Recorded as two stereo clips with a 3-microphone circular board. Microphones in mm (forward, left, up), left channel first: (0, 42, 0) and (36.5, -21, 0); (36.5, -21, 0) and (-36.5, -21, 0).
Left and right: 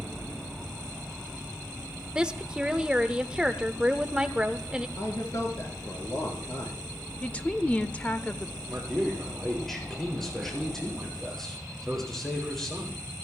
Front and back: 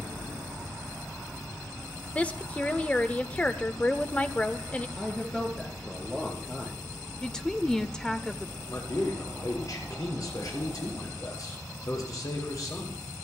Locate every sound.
2.1 s a woman speaking: 10° right, 0.8 m
5.0 s a man speaking: 80° left, 5.5 m
7.2 s a woman speaking: 70° left, 0.8 m
8.7 s a man speaking: 35° left, 7.5 m